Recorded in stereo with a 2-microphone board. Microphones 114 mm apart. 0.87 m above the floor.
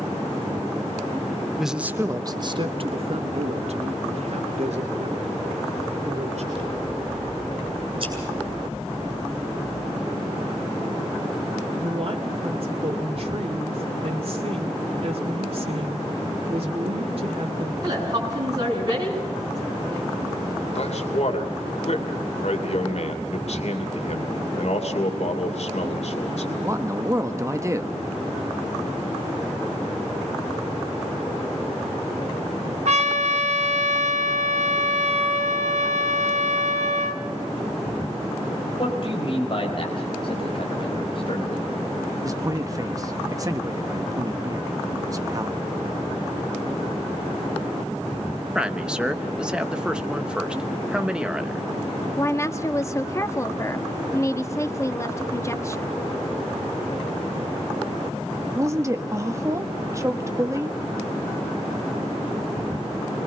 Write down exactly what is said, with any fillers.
Missus Phillips stepped to the front door to meet the designated. The life principle in trees and sea, as we've seen, was believed to have been... Hello, Hopkins, are you ready? Glass of water, quick, cried the young man, and it was handed to him, and also a bottle of smelling salts. What in the world do I do? What do you mean by that? Said the captain sternly. His pointed face, accentuated by the pointed ear, was pallid. Remind me, sir. Let's have the first one first. How many are there? Why Master was so careful of her, it may be safely left to conjecture. Wasn't it awful? Choked Billy.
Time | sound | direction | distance
1.6 | a man speaking | centre (ahead or behind) | 1.0 m
6.5 | scissors | 45° right (ahead or behind) | 7.5 m
11.8 | a woman speaking | 55° right (ahead or behind) | 2 m
17.8 | a woman speaking | 30° right (ahead or behind) | 10 m
20.7 | a man speaking | 65° left (ahead or behind) | 2.5 m
26.6 | a man speaking | 25° right (ahead or behind) | 1.1 m
32.9 | a trumpet | 65° right (ahead or behind) | 2.5 m
38.8 | a man speaking | 45° left (ahead or behind) | 3.5 m
42.2 | a man speaking | 30° right (ahead or behind) | 0.8 m
48.5 | a man speaking | 5° right (ahead or behind) | 1.1 m
52.2 | a woman speaking | 25° left (ahead or behind) | 1.1 m
58.5 | a woman speaking | 25° right (ahead or behind) | 1.5 m